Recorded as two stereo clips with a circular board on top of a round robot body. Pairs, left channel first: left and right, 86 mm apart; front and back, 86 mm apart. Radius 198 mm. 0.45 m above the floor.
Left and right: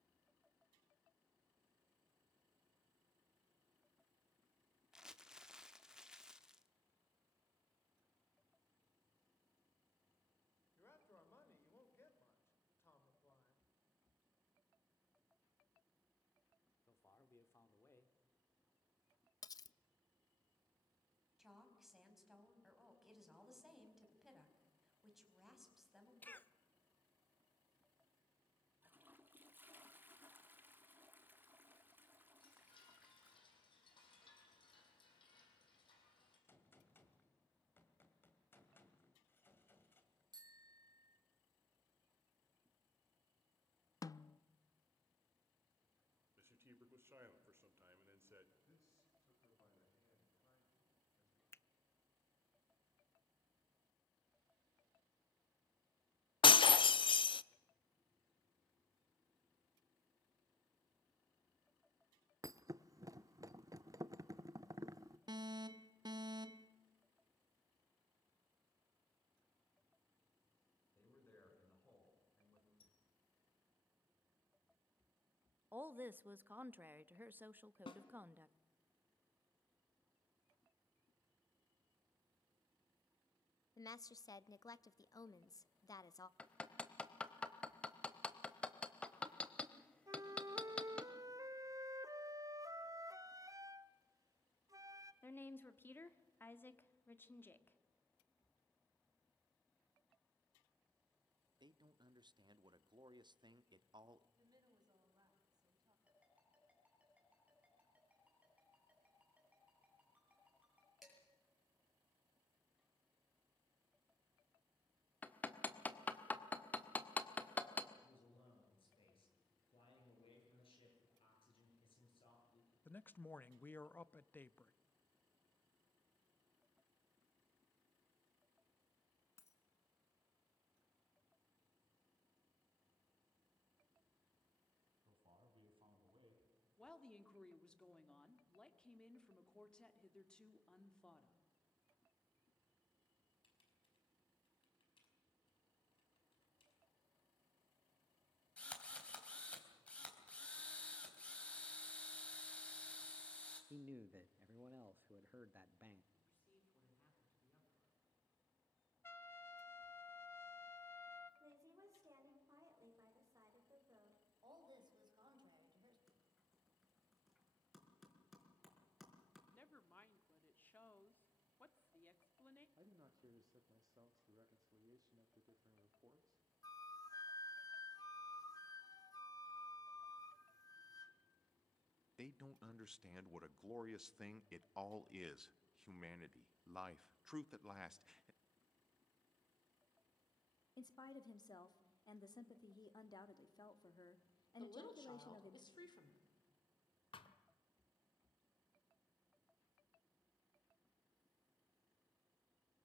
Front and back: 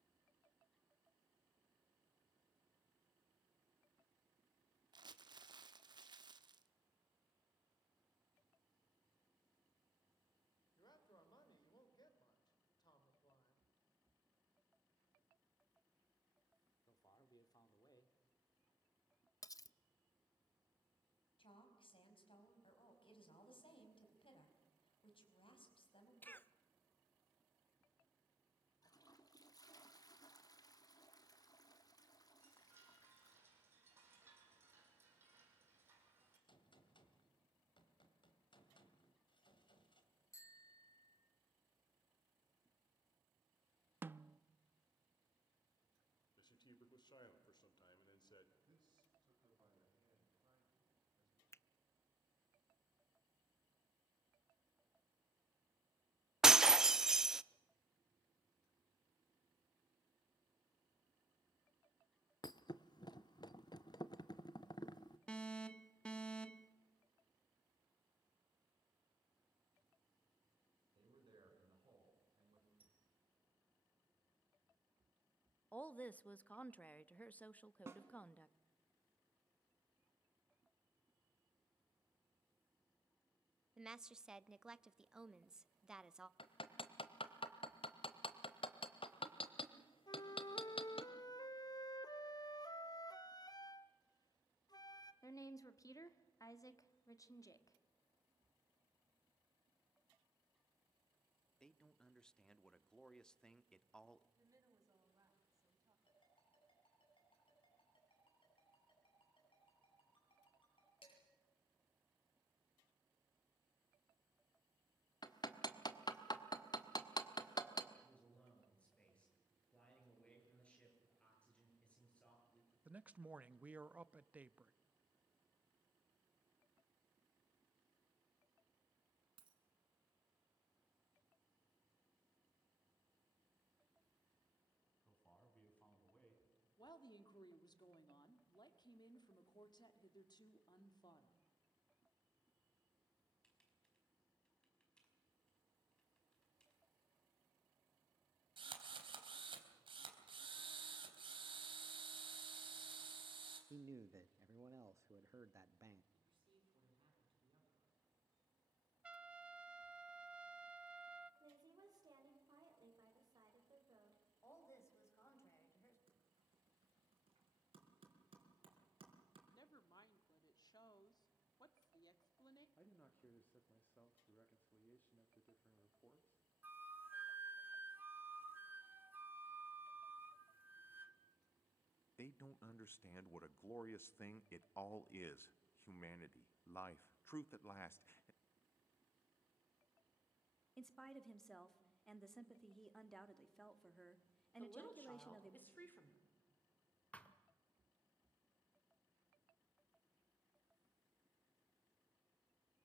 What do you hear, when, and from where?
4.9 s crumpling: 170° right, 1.5 m
10.8 s a man speaking: 30° left, 3.5 m
16.9 s a man speaking: 35° left, 1.9 m
19.4 s cutlery clinking: 45° left, 0.6 m
21.4 s a woman speaking: 5° right, 4.5 m
26.2 s a cough: 45° left, 1.1 m
28.8 s a toilet flushing: 25° right, 1.8 m
32.4 s a chime: 115° left, 5.5 m
36.5 s a gunshot: 25° left, 2 m
40.3 s a bicycle bell: 50° right, 2.5 m
44.0 s a snare drum: 120° left, 0.7 m
46.4 s a man speaking: 30° right, 2.5 m
48.5 s a man speaking: 145° left, 8.5 m
51.5 s a finger snap: 45° left, 0.6 m
56.4 s breaking glass: 95° left, 0.6 m
62.4 s a thud: 40° right, 0.5 m
65.3 s an alarm: 75° right, 1.0 m
71.0 s a man speaking: 155° left, 8 m
72.8 s a squeak: 110° left, 1.6 m
75.7 s a woman speaking: 50° right, 0.8 m
77.9 s a snare drum: 120° left, 1.4 m
83.8 s a woman speaking: 100° left, 0.8 m
86.4 s hammering: 15° left, 1.0 m
90.1 s a flute: 40° right, 1.0 m
95.2 s a woman speaking: 35° left, 1.7 m
101.6 s a man speaking: 80° right, 1.1 m
104.4 s a woman speaking: 130° right, 5 m
106.1 s a ringtone: 15° right, 9.5 m
111.0 s dishes clattering: straight ahead, 8.5 m
115.2 s hammering: 20° left, 1.7 m
118.0 s a man speaking: 75° left, 9 m
122.8 s a man speaking: 130° left, 0.8 m
129.4 s a dropped coin: 150° left, 1.0 m
135.1 s a man speaking: 75° right, 4.5 m
136.8 s a woman speaking: 10° left, 2.0 m
143.4 s typing on a keyboard: 80° left, 5.5 m
148.6 s a drill: 165° left, 3.5 m
153.7 s a man speaking: 145° right, 0.8 m
156.1 s a man speaking: 160° left, 7 m
159.0 s a trumpet: 115° left, 1.3 m
161.4 s a woman speaking: 140° right, 3.5 m
164.4 s a woman speaking: 55° right, 5 m
166.1 s typing on a keyboard: straight behind, 4.5 m
169.5 s a woman speaking: 25° left, 1.5 m
172.8 s a man speaking: 65° right, 1.7 m
176.6 s a flute: 120° left, 1.8 m
182.2 s a man speaking: 10° right, 0.8 m
190.8 s a woman speaking: 85° left, 1.6 m
194.6 s a woman speaking: 65° left, 2.5 m
197.1 s a thud: 75° left, 1.2 m